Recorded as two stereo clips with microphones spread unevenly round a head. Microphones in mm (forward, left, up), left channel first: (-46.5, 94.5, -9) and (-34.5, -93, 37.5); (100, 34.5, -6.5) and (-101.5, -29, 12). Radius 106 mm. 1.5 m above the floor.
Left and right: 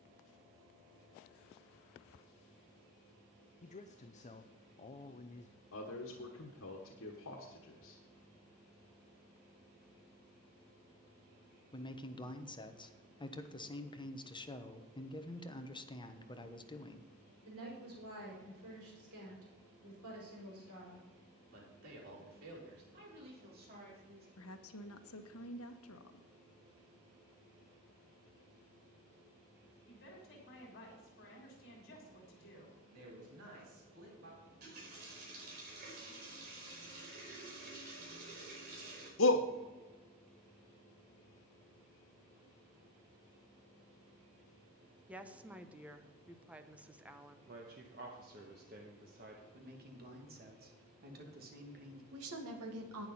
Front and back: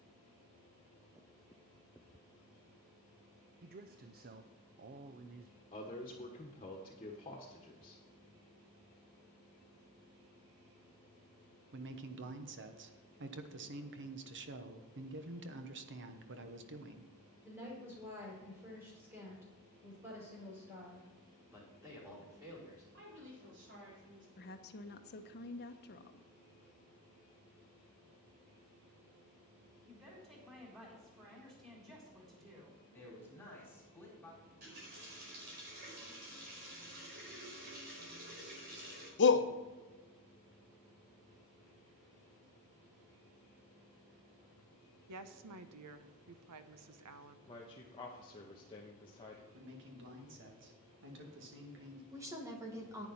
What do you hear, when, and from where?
3.6 s a man speaking: 150° left, 0.6 m
5.7 s a man speaking: 80° left, 1.3 m
11.7 s a man speaking: 160° left, 1.1 m
17.4 s a woman speaking: 85° right, 5 m
21.5 s a man speaking: 90° right, 5 m
22.9 s a woman speaking: 125° right, 4.5 m
24.4 s a woman speaking: 60° left, 0.9 m
29.9 s a woman speaking: 130° left, 3.5 m
32.8 s a man speaking: 65° right, 4 m
34.4 s a running tap: 120° right, 5 m
39.2 s a shout: 55° left, 0.9 m
45.1 s a woman speaking: 165° right, 1.0 m
47.5 s a man speaking: 50° right, 1.0 m
49.5 s a man speaking: 125° right, 2.5 m
52.1 s a woman speaking: 85° right, 1.9 m